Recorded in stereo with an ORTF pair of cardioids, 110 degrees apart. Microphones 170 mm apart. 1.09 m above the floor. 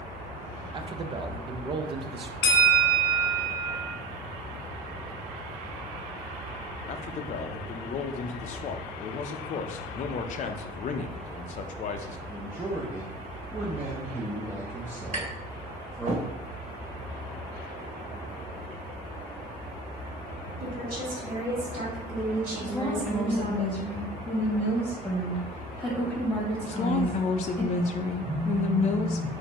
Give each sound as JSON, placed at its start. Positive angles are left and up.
{"t": 0.7, "sound": "a man speaking", "azimuth_deg": -30, "distance_m": 0.6}
{"t": 2.4, "sound": "a bell", "azimuth_deg": 70, "distance_m": 0.8}
{"t": 6.9, "sound": "a man speaking", "azimuth_deg": 45, "distance_m": 0.6}
{"t": 12.3, "sound": "a man speaking", "azimuth_deg": -10, "distance_m": 0.9}
{"t": 15.1, "sound": "tapping", "azimuth_deg": -45, "distance_m": 2.5}
{"t": 20.6, "sound": "a woman speaking", "azimuth_deg": -50, "distance_m": 2.5}
{"t": 22.6, "sound": "a woman speaking", "azimuth_deg": 10, "distance_m": 1.6}
{"t": 26.6, "sound": "a woman speaking", "azimuth_deg": 40, "distance_m": 0.6}
{"t": 28.2, "sound": "a phone buzzing", "azimuth_deg": -60, "distance_m": 1.2}